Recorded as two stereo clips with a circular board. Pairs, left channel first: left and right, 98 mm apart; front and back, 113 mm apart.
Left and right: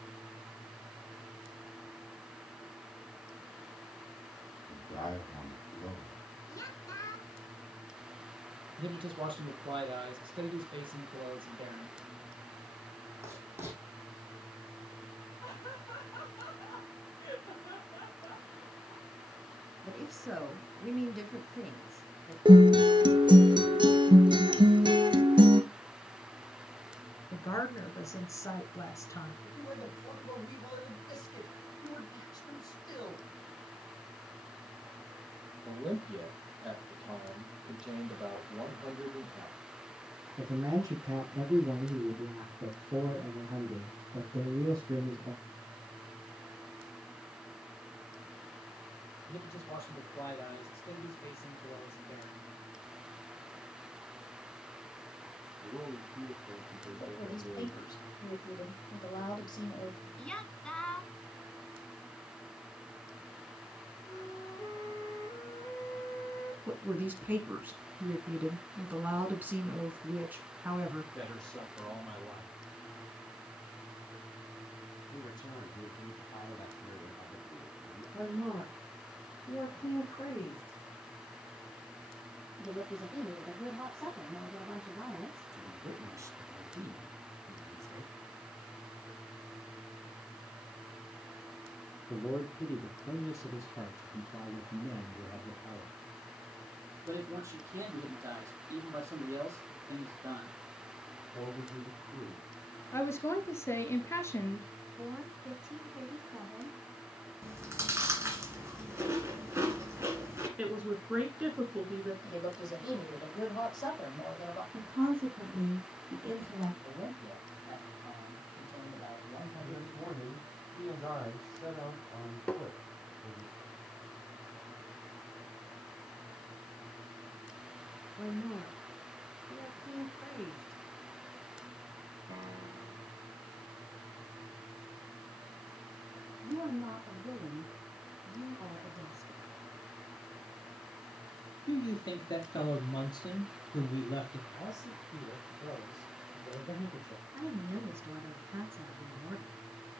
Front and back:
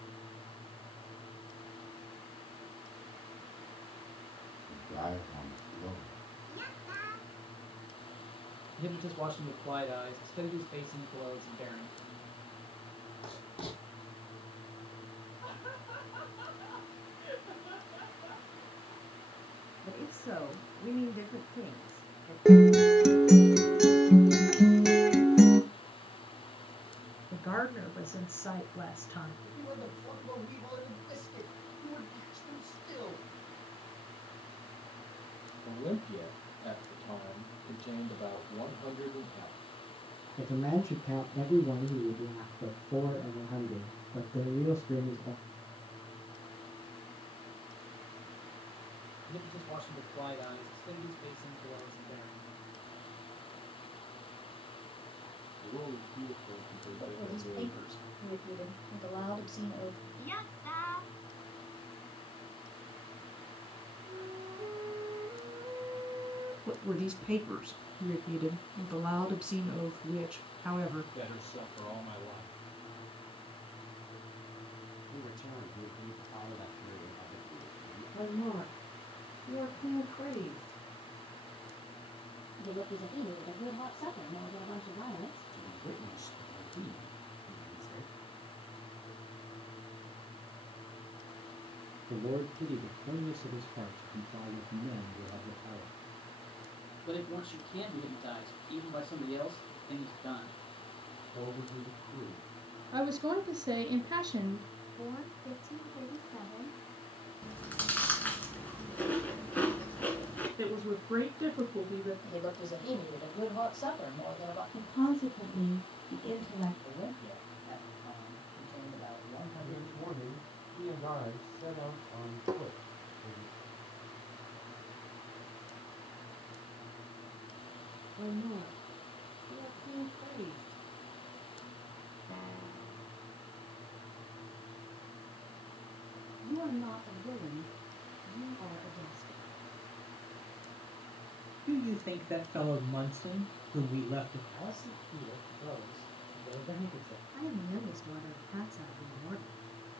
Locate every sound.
4.7 s a man speaking: 50° left, 5 m
6.5 s a woman speaking: 125° left, 1.6 m
8.8 s a man speaking: 105° right, 3.5 m
13.2 s writing: 25° right, 4 m
15.4 s laughter: 40° left, 4.5 m
19.8 s a woman speaking: 5° right, 1.2 m
22.4 s a guitar: 95° right, 1.0 m
27.3 s a woman speaking: 60° left, 1.8 m
29.4 s a man speaking: 45° left, 5.5 m
35.6 s a man speaking: 10° right, 4.5 m
40.4 s a man speaking: 55° right, 2.0 m
49.3 s a man speaking: 30° left, 4.5 m
55.6 s a man speaking: 25° right, 3 m
57.0 s a woman speaking: 45° left, 5 m
60.2 s a woman speaking: 30° left, 1.0 m
64.0 s a flute: 140° left, 1.2 m
66.7 s a woman speaking: 115° right, 1.5 m
71.1 s a man speaking: 5° left, 5.5 m
75.1 s a man speaking: 45° left, 5 m
78.1 s a woman speaking: 10° left, 4 m
82.6 s a woman speaking: 10° right, 4 m
85.5 s a woman speaking: 45° right, 2 m
92.1 s a man speaking: 160° left, 2.5 m
97.0 s a man speaking: 30° right, 3.5 m
101.3 s a man speaking: 10° right, 5.5 m
102.9 s a woman speaking: 145° left, 1.7 m
105.0 s a woman speaking: 20° right, 1.1 m
107.4 s chewing: 60° right, 1.8 m
110.6 s a woman speaking: 155° right, 1.5 m
112.2 s a woman speaking: 40° left, 5.5 m
114.7 s a woman speaking: 25° right, 4.5 m
116.8 s a man speaking: 5° right, 4.5 m
119.6 s a man speaking: 5° right, 6.5 m
122.5 s tapping: 160° left, 0.6 m
128.2 s a woman speaking: 170° left, 2.0 m
132.3 s a piano: 45° right, 2.5 m
136.4 s a woman speaking: 135° right, 2.5 m
141.7 s a man speaking: 120° left, 1.9 m
144.5 s a man speaking: 40° left, 3 m
147.3 s a woman speaking: 140° right, 1.9 m